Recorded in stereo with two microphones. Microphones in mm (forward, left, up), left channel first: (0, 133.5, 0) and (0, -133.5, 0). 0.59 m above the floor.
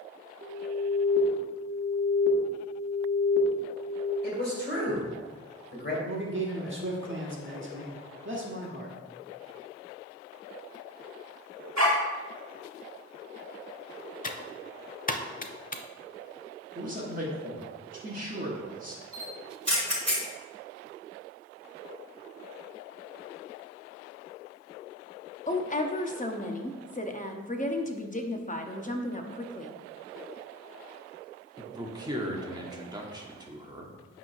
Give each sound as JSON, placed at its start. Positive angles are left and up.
{"t": 0.4, "sound": "an alarm", "side_deg": -40, "distance_m": 1.3}
{"t": 4.2, "sound": "a man speaking", "side_deg": 35, "distance_m": 2.5}
{"t": 6.0, "sound": "a man speaking", "side_deg": -45, "distance_m": 1.1}
{"t": 11.8, "sound": "a dog barking", "side_deg": -75, "distance_m": 1.4}
{"t": 14.2, "sound": "typing on a keyboard", "side_deg": 30, "distance_m": 0.5}
{"t": 16.8, "sound": "a man speaking", "side_deg": -30, "distance_m": 1.1}
{"t": 19.1, "sound": "a camera shutter", "side_deg": -60, "distance_m": 2.0}
{"t": 25.5, "sound": "a woman speaking", "side_deg": 30, "distance_m": 0.6}
{"t": 31.6, "sound": "a man speaking", "side_deg": -15, "distance_m": 1.0}